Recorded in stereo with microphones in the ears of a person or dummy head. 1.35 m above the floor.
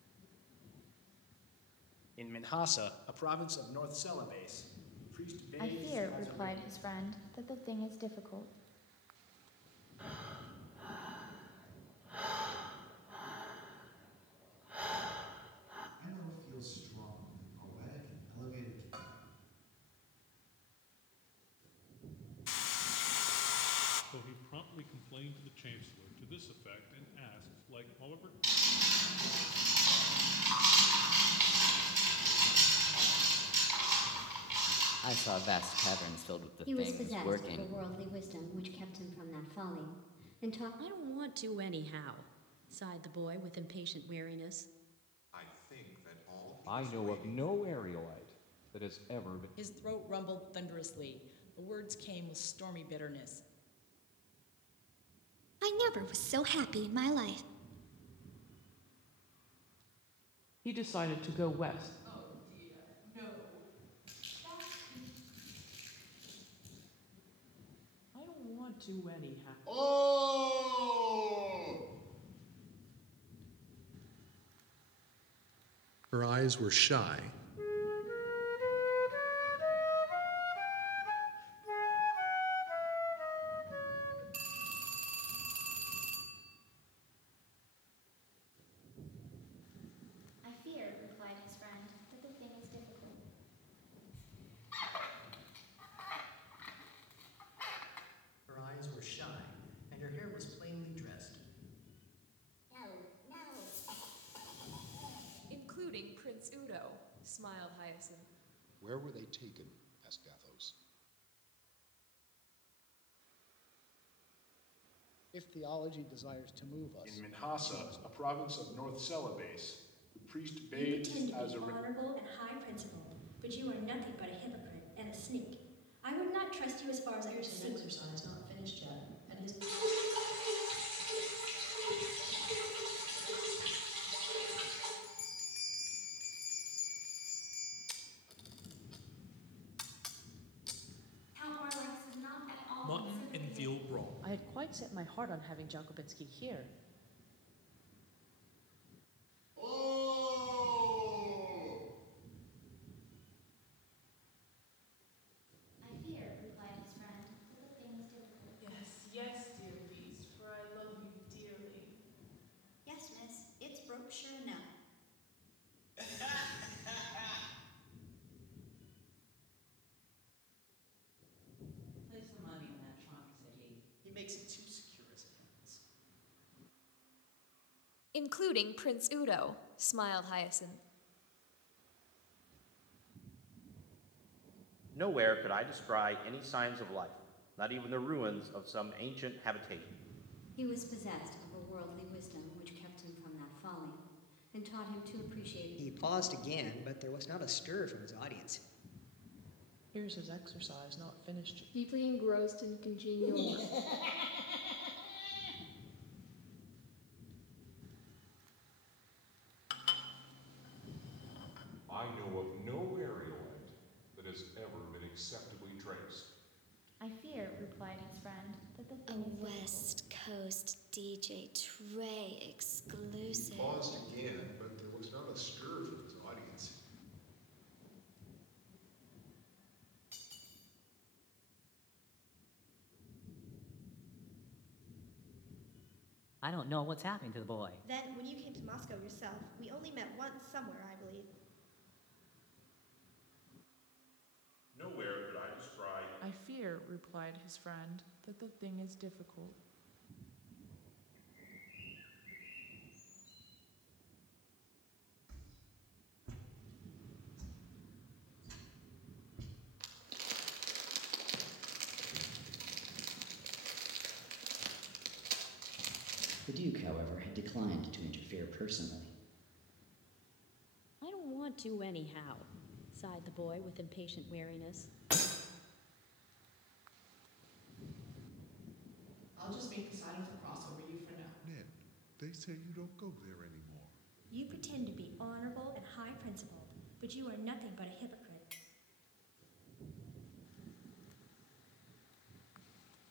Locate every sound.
2.2 s a man speaking: centre (ahead or behind), 0.9 m; by 6.6 s 70° left (ahead or behind), 4 m
5.6 s a woman speaking: 20° left (ahead or behind), 1.3 m
10.0 s breathing: 10° right (ahead or behind), 1.4 m
16.0 s a man speaking: 65° right (ahead or behind), 8.5 m
18.9 s a bell: 30° right (ahead or behind), 3 m
22.5 s a hair dryer: 60° left (ahead or behind), 0.8 m
24.1 s a man speaking: 40° left (ahead or behind), 0.9 m
28.4 s dripping: 20° right (ahead or behind), 6.5 m
35.0 s a man speaking: 30° left (ahead or behind), 0.7 m
36.7 s a woman speaking: 5° right (ahead or behind), 1.9 m
40.8 s a woman speaking: 55° right (ahead or behind), 0.9 m
45.3 s a man speaking: 70° left (ahead or behind), 2.5 m
46.7 s a man speaking: 25° left (ahead or behind), 0.6 m
49.6 s a woman speaking: 50° left (ahead or behind), 0.9 m
55.6 s a woman speaking: 55° right (ahead or behind), 0.8 m
60.6 s a woman speaking: 10° left (ahead or behind), 0.9 m
62.0 s a woman speaking: 20° right (ahead or behind), 9.5 m
64.1 s crumpling: 25° right (ahead or behind), 5.5 m
68.1 s a woman speaking: 20° left (ahead or behind), 1.3 m
69.7 s a shout: centre (ahead or behind), 3 m
76.1 s a man speaking: 55° right (ahead or behind), 0.7 m
77.6 s a flute: 15° left (ahead or behind), 0.9 m
84.3 s a phone ringing: 40° right (ahead or behind), 3 m
90.4 s a woman speaking: 55° right (ahead or behind), 4 m
94.1 s a squeak: 10° left (ahead or behind), 2 m
98.5 s a man speaking: 75° left (ahead or behind), 3.5 m
102.7 s a cough: 15° left (ahead or behind), 4.5 m
105.5 s a woman speaking: 65° right (ahead or behind), 1.3 m
108.8 s a man speaking: 25° right (ahead or behind), 0.9 m
115.3 s a man speaking: 25° left (ahead or behind), 0.7 m
117.0 s a man speaking: 5° left (ahead or behind), 3 m
120.7 s a woman speaking: 75° right (ahead or behind), 4 m
127.3 s a woman speaking: 75° right (ahead or behind), 6.5 m
129.6 s dripping: 30° right (ahead or behind), 4.5 m
135.0 s a bell: 55° left (ahead or behind), 4.5 m
137.9 s a camera shutter: 5° left (ahead or behind), 1.3 m
141.3 s a woman speaking: 55° left (ahead or behind), 7 m
142.8 s a man speaking: 70° left (ahead or behind), 1.5 m
144.2 s a woman speaking: 20° right (ahead or behind), 0.9 m
149.6 s a shout: 65° right (ahead or behind), 4 m
155.8 s a woman speaking: 60° right (ahead or behind), 8.5 m
158.6 s a woman speaking: 30° left (ahead or behind), 7 m
162.9 s a woman speaking: 45° left (ahead or behind), 3.5 m
166.0 s laughter: 10° left (ahead or behind), 7 m
172.1 s a woman speaking: 45° right (ahead or behind), 9 m
174.0 s a man speaking: 65° right (ahead or behind), 3 m
178.1 s a woman speaking: 85° left, 0.6 m
184.9 s a man speaking: 20° right (ahead or behind), 1.0 m
190.6 s a woman speaking: 45° left (ahead or behind), 3 m
195.8 s a man speaking: 55° left (ahead or behind), 1.4 m
199.9 s a woman speaking: 25° right (ahead or behind), 1.2 m
201.7 s a woman speaking: 65° left (ahead or behind), 0.8 m
203.2 s laughter: 55° left (ahead or behind), 1.7 m
209.7 s dishes clattering: 60° left (ahead or behind), 1.4 m
211.9 s a man speaking: 20° right (ahead or behind), 3.5 m
217.0 s a woman speaking: 10° right (ahead or behind), 1.5 m
219.1 s a woman speaking: 35° right (ahead or behind), 0.9 m
223.3 s a man speaking: 90° right, 5 m
230.1 s cutlery clinking: 10° right (ahead or behind), 4 m
236.4 s a man speaking: 10° left (ahead or behind), 0.6 m
237.8 s a woman speaking: 40° right (ahead or behind), 1.7 m
244.7 s a man speaking: 40° left (ahead or behind), 6 m
246.2 s a woman speaking: 65° right (ahead or behind), 0.9 m
251.2 s a bird: 25° left (ahead or behind), 7 m
255.3 s a whoosh: 65° right (ahead or behind), 2 m
259.8 s crumpling: 50° right (ahead or behind), 2 m
266.5 s a man speaking: 40° right (ahead or behind), 1.5 m
271.0 s a woman speaking: 30° left (ahead or behind), 0.6 m
275.1 s breaking glass: 10° right (ahead or behind), 6.5 m
279.4 s a woman speaking: 50° right (ahead or behind), 8 m
281.4 s a man speaking: 45° right (ahead or behind), 1.0 m
284.3 s a woman speaking: 75° right (ahead or behind), 1.4 m
288.5 s a clink: centre (ahead or behind), 1.0 m